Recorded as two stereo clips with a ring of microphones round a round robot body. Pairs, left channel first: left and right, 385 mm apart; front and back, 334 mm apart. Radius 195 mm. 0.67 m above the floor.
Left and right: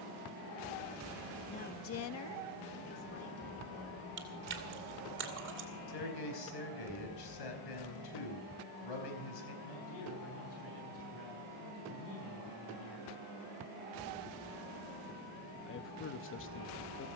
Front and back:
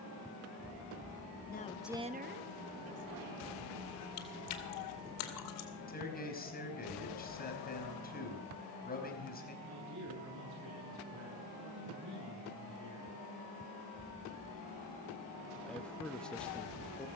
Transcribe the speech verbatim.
Now dinner. Sergei Sergeyevich sat down too, rubbing his hands. My dear, I want to react to that. What do you mean, my dear? I've heard of such things before.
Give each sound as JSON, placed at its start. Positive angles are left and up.
{"t": 1.5, "sound": "a woman speaking", "azimuth_deg": 25, "distance_m": 0.6}
{"t": 4.2, "sound": "chewing", "azimuth_deg": -30, "distance_m": 2.5}
{"t": 5.9, "sound": "a man speaking", "azimuth_deg": 60, "distance_m": 4.5}
{"t": 9.6, "sound": "a man speaking", "azimuth_deg": 130, "distance_m": 9.5}
{"t": 15.6, "sound": "a man speaking", "azimuth_deg": 85, "distance_m": 0.8}